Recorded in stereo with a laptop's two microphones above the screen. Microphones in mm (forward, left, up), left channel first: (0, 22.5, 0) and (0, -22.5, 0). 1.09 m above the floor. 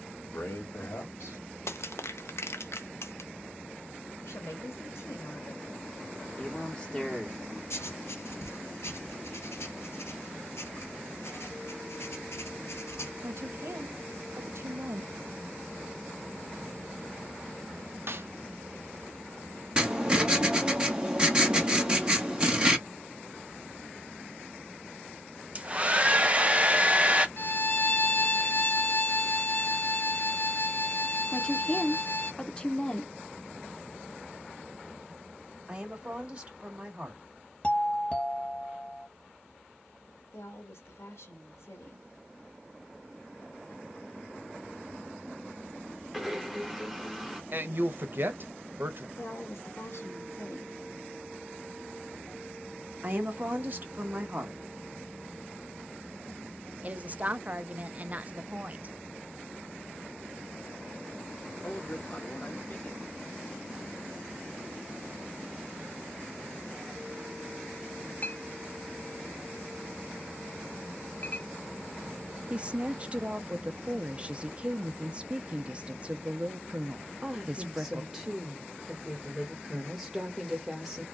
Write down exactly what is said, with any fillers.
Gray, perhaps? Stay downstairs. That's okay. Up to you. My two hands are the two men. I am a fondest from my heart. The olive is the fashion in the city. And you'll forget, Bertram. The olive is the fashion in the city. I am a fondest from my heart. It is a stock argument and not to the point. Hold your tongue when I'm speaking. He snatched it off with a flourish as he came within speaking distance of the Little Colonel. I His think freckled... so too, agreed the Little Colonel, stopping to fasten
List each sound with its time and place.
0.2 s a man speaking: 85° left, 1.4 m; by 1.4 s 75° left (ahead or behind), 2 m
1.7 s crushing: 75° left (ahead or behind), 0.6 m
4.2 s a woman speaking: 70° left (ahead or behind), 2 m
6.4 s a man speaking: 5° left (ahead or behind), 1.1 m
7.7 s writing: 75° left (ahead or behind), 1.1 m
13.2 s a woman speaking: 70° right (ahead or behind), 0.7 m
18.1 s a snare drum: 60° right (ahead or behind), 0.6 m
19.8 s writing: 20° right (ahead or behind), 1.2 m
25.6 s a hair dryer: 30° right (ahead or behind), 0.8 m
27.4 s a violin: 45° left (ahead or behind), 0.8 m
31.3 s a woman speaking: 20° left (ahead or behind), 0.8 m
35.7 s a woman speaking: 30° right (ahead or behind), 2 m
37.6 s a doorbell: 25° left (ahead or behind), 1.0 m
40.3 s a woman speaking: 75° left (ahead or behind), 1.8 m
46.1 s a blender: 5° right (ahead or behind), 1.3 m
47.5 s a man speaking: 50° right (ahead or behind), 0.6 m
49.2 s a woman speaking: 65° left (ahead or behind), 1.4 m
53.0 s a woman speaking: 40° right (ahead or behind), 1.4 m
56.8 s a woman speaking: 35° right (ahead or behind), 0.5 m
61.6 s a man speaking: 40° left (ahead or behind), 0.9 m
68.2 s a clink: 40° left (ahead or behind), 0.8 m
72.5 s a woman speaking: 25° right (ahead or behind), 0.5 m
77.2 s a woman speaking: 5° right (ahead or behind), 1.4 m